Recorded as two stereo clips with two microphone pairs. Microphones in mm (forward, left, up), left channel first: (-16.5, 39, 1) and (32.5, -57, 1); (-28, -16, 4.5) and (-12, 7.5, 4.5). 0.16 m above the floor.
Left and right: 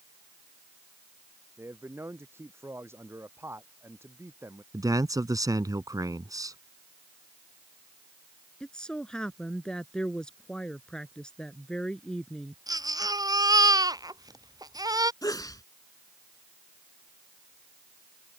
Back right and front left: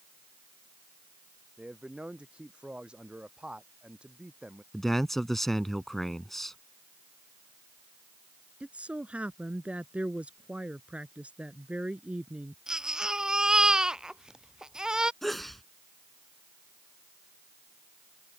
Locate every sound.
1.6 s a man speaking: 5° left
4.7 s a man speaking: 50° right
8.6 s a woman speaking: 35° left
12.7 s a baby crying: 10° right
15.2 s a sneeze: 155° left